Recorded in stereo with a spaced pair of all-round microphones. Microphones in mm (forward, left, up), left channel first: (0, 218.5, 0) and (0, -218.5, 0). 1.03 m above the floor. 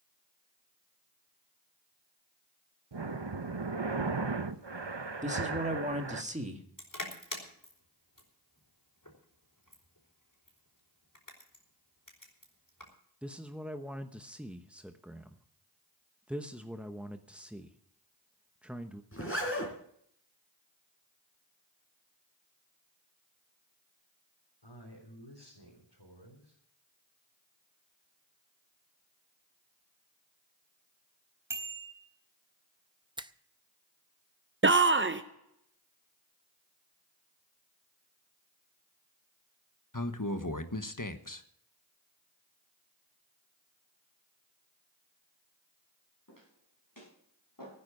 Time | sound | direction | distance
2.9 | breathing | 70° right (ahead or behind) | 0.9 m
5.2 | a man speaking | 15° right (ahead or behind) | 1.9 m
6.8 | crushing | 45° left (ahead or behind) | 4.5 m
13.2 | a man speaking | 5° right (ahead or behind) | 0.9 m
19.1 | a zipper | 30° left (ahead or behind) | 4 m
24.6 | a man speaking | 75° left (ahead or behind) | 4 m
31.5 | a bicycle bell | 5° right (ahead or behind) | 4 m
33.2 | a finger snap | 10° right (ahead or behind) | 0.6 m
34.6 | a shout | 25° right (ahead or behind) | 0.6 m
39.9 | a man speaking | 45° left (ahead or behind) | 1.3 m
46.3 | footsteps | 45° left (ahead or behind) | 8.5 m